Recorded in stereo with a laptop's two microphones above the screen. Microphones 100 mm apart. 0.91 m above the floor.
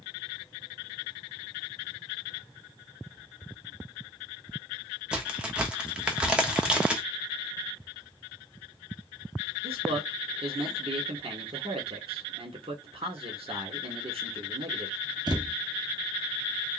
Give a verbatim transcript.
This book is meant to be a companion to Heretics, and to put the positive side in addition to the negative.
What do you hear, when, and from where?
5.1 s a crack: 10° right (ahead or behind), 1.2 m
9.6 s a man speaking: 75° right (ahead or behind), 2 m
15.3 s a thud: 45° right (ahead or behind), 0.7 m